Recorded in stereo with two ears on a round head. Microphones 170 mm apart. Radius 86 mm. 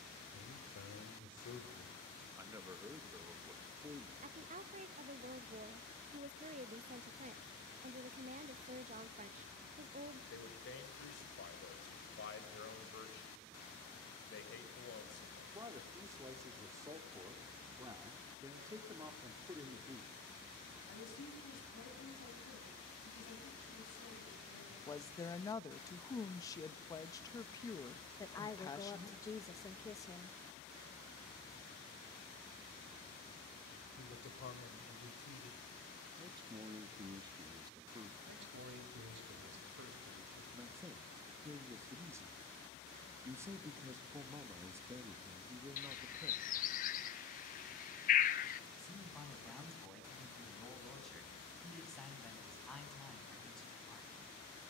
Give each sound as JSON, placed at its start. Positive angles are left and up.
{"t": 0.3, "sound": "a man speaking", "side_deg": 65, "distance_m": 3.0}
{"t": 2.4, "sound": "a man speaking", "side_deg": -15, "distance_m": 1.2}
{"t": 4.2, "sound": "a woman speaking", "side_deg": -35, "distance_m": 0.6}
{"t": 10.3, "sound": "a man speaking", "side_deg": 60, "distance_m": 3.0}
{"t": 15.6, "sound": "a man speaking", "side_deg": -15, "distance_m": 2.5}
{"t": 20.9, "sound": "a woman speaking", "side_deg": 75, "distance_m": 6.0}
{"t": 24.9, "sound": "a woman speaking", "side_deg": 20, "distance_m": 0.7}
{"t": 28.2, "sound": "a woman speaking", "side_deg": 15, "distance_m": 0.9}
{"t": 34.0, "sound": "a man speaking", "side_deg": 60, "distance_m": 3.0}
{"t": 36.2, "sound": "a man speaking", "side_deg": -20, "distance_m": 0.9}
{"t": 38.2, "sound": "a man speaking", "side_deg": -65, "distance_m": 4.0}
{"t": 40.5, "sound": "a man speaking", "side_deg": -15, "distance_m": 1.4}
{"t": 45.8, "sound": "a bird", "side_deg": 45, "distance_m": 1.0}
{"t": 48.8, "sound": "a man speaking", "side_deg": 5, "distance_m": 5.5}